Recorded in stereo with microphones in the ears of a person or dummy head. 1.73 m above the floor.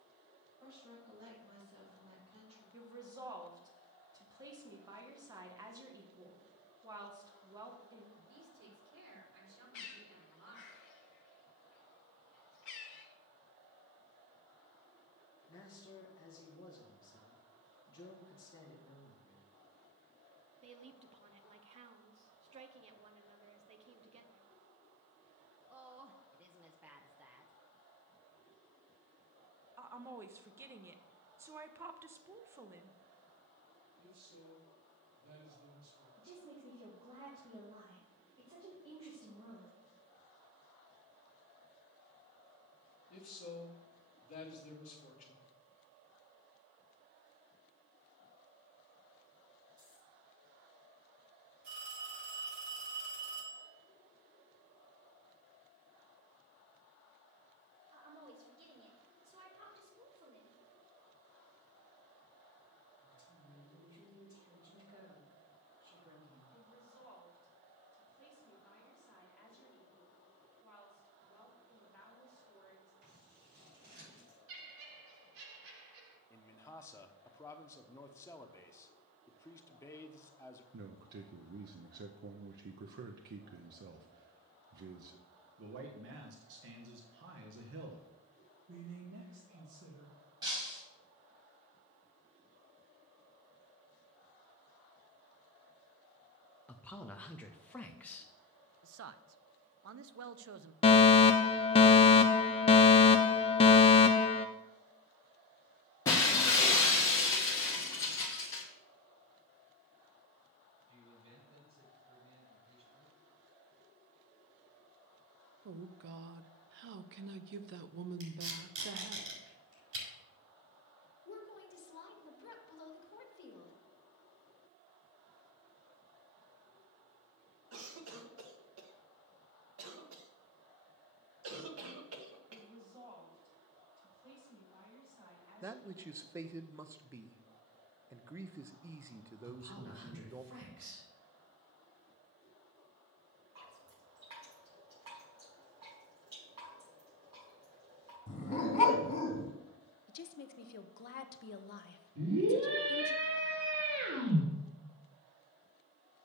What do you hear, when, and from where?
0.6 s a woman speaking: 20° right (ahead or behind), 5.5 m; by 2.6 s 35° right (ahead or behind), 3.5 m
2.7 s a woman speaking: 20° right (ahead or behind), 1.7 m
8.1 s a woman speaking: 75° right (ahead or behind), 4.5 m
9.7 s a bird: 45° left (ahead or behind), 1.5 m
15.5 s a man speaking: 20° left (ahead or behind), 2.5 m
20.6 s a woman speaking: 40° right (ahead or behind), 0.9 m
25.7 s a woman speaking: 10° right (ahead or behind), 0.6 m
29.8 s a woman speaking: 15° right (ahead or behind), 0.8 m
34.0 s a man speaking: 80° right, 2.5 m
36.2 s a woman speaking: 30° right (ahead or behind), 2 m
43.1 s a man speaking: 40° left (ahead or behind), 2 m
49.8 s a dropped coin: 20° right (ahead or behind), 3 m
51.6 s a phone ringing: 50° right (ahead or behind), 5 m
57.9 s a woman speaking: 35° right (ahead or behind), 4.5 m
63.0 s a woman speaking: 25° right (ahead or behind), 4 m
66.5 s a woman speaking: centre (ahead or behind), 3.5 m
73.0 s scissors: 55° right (ahead or behind), 5.5 m
74.5 s laughter: 80° right, 2.5 m
76.3 s a man speaking: 15° left (ahead or behind), 1.1 m
80.7 s a man speaking: 55° right (ahead or behind), 0.7 m
85.6 s a man speaking: 65° right (ahead or behind), 1.2 m
88.7 s a man speaking: 75° right (ahead or behind), 2 m
90.4 s breaking glass: 25° right (ahead or behind), 3.5 m
96.7 s a man speaking: 10° left (ahead or behind), 0.6 m
98.8 s a man speaking: 75° right (ahead or behind), 0.6 m
100.8 s a fire alarm: 25° left (ahead or behind), 0.5 m
106.0 s breaking glass: 15° left (ahead or behind), 0.9 m
110.9 s a man speaking: 30° right (ahead or behind), 6 m
115.7 s a woman speaking: 60° right (ahead or behind), 0.6 m
118.2 s tape being pulled: 85° right, 5.5 m
121.2 s a woman speaking: 60° left (ahead or behind), 1.7 m
127.7 s a cough: 75° right (ahead or behind), 1.8 m
132.5 s a woman speaking: 25° right (ahead or behind), 6 m
135.6 s a man speaking: 20° right (ahead or behind), 0.6 m
139.4 s a man speaking: 80° right, 5 m
143.6 s dripping: 30° right (ahead or behind), 6 m
148.3 s a dog barking: 35° left (ahead or behind), 2.5 m
150.1 s a woman speaking: 50° left (ahead or behind), 0.9 m
152.2 s a scream: 75° right (ahead or behind), 4.5 m